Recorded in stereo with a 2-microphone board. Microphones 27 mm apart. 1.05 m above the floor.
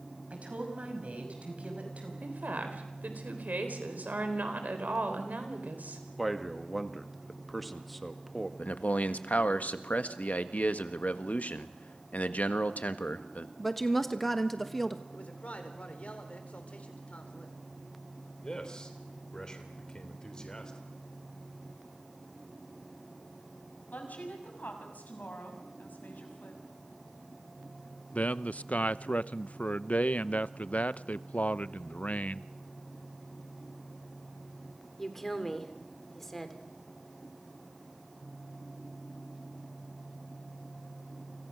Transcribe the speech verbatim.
I told my maid to give it to... In fact, the two cases are not at all analogous. Quadrio wondered that persons so poor... But Napoleon's power suppressed the ideas of the revolution and the general temper of... But you must have got into the field of... It was a cry that brought a yell of exultation to Tom's lips. Yes, Gresham became enthusiastic. Lunching at the Poppets tomorrow, asked Major Flint. Then the sky threatened for a day, and after that they plodded in the rain. You kill me, he said.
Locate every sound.
0.3 s a woman speaking: 50° right (ahead or behind), 6 m
2.2 s a woman speaking: 85° right, 4 m
6.2 s a man speaking: 5° left (ahead or behind), 1.9 m
8.6 s a man speaking: 65° left (ahead or behind), 1.5 m
13.6 s a woman speaking: 10° left (ahead or behind), 1.3 m
15.1 s a man speaking: 50° left (ahead or behind), 4.5 m
18.4 s a man speaking: 25° left (ahead or behind), 3.5 m
23.9 s a woman speaking: 85° left, 6 m
28.1 s a man speaking: 55° left (ahead or behind), 0.6 m
35.0 s a woman speaking: 5° left (ahead or behind), 3 m